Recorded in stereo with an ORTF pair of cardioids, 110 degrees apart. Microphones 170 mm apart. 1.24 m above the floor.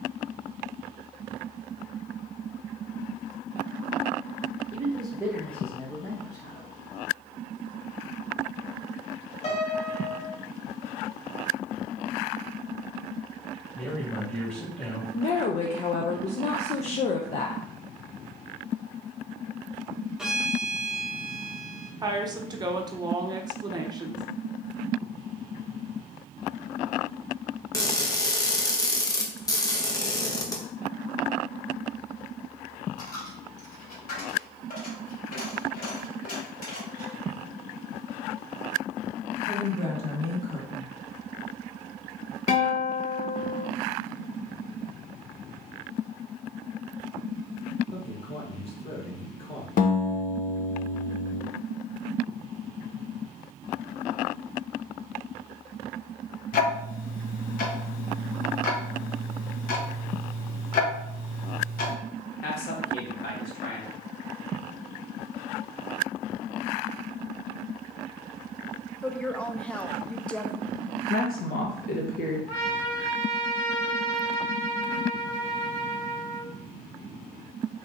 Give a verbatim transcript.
Even his bitterness is never vanished. Mary, my dear, sit down. Merriwick, however, was not so sure of that. Tiresome to go into long explanations. Your own help, you devil. Maximoff, it appeared.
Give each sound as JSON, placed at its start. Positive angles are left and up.
{"t": 4.7, "sound": "a man speaking", "azimuth_deg": -45, "distance_m": 0.7}
{"t": 9.4, "sound": "a piano", "azimuth_deg": 40, "distance_m": 1.2}
{"t": 13.7, "sound": "a man speaking", "azimuth_deg": 5, "distance_m": 1.5}
{"t": 15.1, "sound": "a woman speaking", "azimuth_deg": 40, "distance_m": 0.6}
{"t": 20.2, "sound": "a violin", "azimuth_deg": -5, "distance_m": 0.9}
{"t": 22.0, "sound": "a woman speaking", "azimuth_deg": -25, "distance_m": 0.8}
{"t": 27.7, "sound": "crushing", "azimuth_deg": 20, "distance_m": 0.9}
{"t": 33.0, "sound": "a dropped coin", "azimuth_deg": 60, "distance_m": 2.0}
{"t": 39.5, "sound": "a woman speaking", "azimuth_deg": 35, "distance_m": 1.7}
{"t": 42.5, "sound": "a guitar", "azimuth_deg": 45, "distance_m": 1.0}
{"t": 47.9, "sound": "a man speaking", "azimuth_deg": 35, "distance_m": 1.0}
{"t": 49.8, "sound": "a guitar", "azimuth_deg": 55, "distance_m": 0.9}
{"t": 56.5, "sound": "ticking", "azimuth_deg": 55, "distance_m": 1.0}
{"t": 62.4, "sound": "a man speaking", "azimuth_deg": 65, "distance_m": 1.7}
{"t": 69.0, "sound": "a woman speaking", "azimuth_deg": 5, "distance_m": 0.5}
{"t": 71.1, "sound": "a woman speaking", "azimuth_deg": 60, "distance_m": 1.2}
{"t": 72.5, "sound": "a trumpet", "azimuth_deg": 70, "distance_m": 2.0}